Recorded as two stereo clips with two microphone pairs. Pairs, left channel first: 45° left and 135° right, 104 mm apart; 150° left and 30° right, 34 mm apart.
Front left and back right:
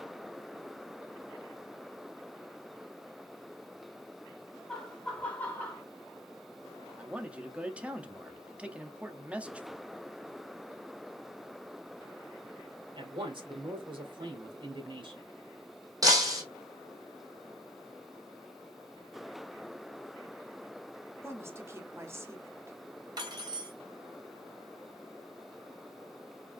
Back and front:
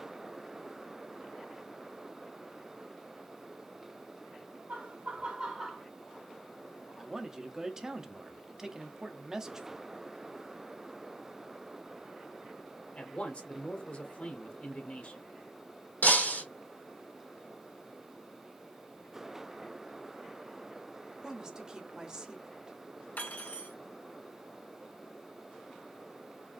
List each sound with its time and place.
4.7 s laughter: 35° right, 1.8 m; by 5.9 s 50° left, 1.2 m
7.0 s a man speaking: 75° right, 0.6 m
12.9 s a man speaking: 165° right, 1.3 m
16.0 s breaking glass: 175° left, 2 m
21.2 s a woman speaking: 85° right, 0.8 m
23.2 s cutlery clinking: straight behind, 1.7 m